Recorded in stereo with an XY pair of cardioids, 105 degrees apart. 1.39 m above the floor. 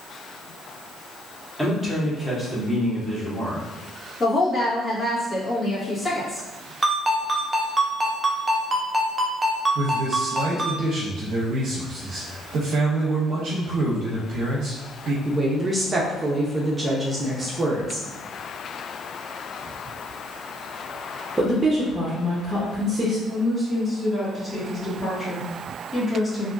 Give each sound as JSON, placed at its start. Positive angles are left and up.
{"t": 1.6, "sound": "a man speaking", "azimuth_deg": 5, "distance_m": 1.5}
{"t": 4.2, "sound": "a woman speaking", "azimuth_deg": 20, "distance_m": 1.5}
{"t": 6.8, "sound": "a ringtone", "azimuth_deg": -20, "distance_m": 0.8}
{"t": 9.8, "sound": "a man speaking", "azimuth_deg": -70, "distance_m": 0.7}
{"t": 15.2, "sound": "a woman speaking", "azimuth_deg": -30, "distance_m": 0.7}
{"t": 21.4, "sound": "a woman speaking", "azimuth_deg": -20, "distance_m": 1.0}
{"t": 23.3, "sound": "a woman speaking", "azimuth_deg": 15, "distance_m": 1.7}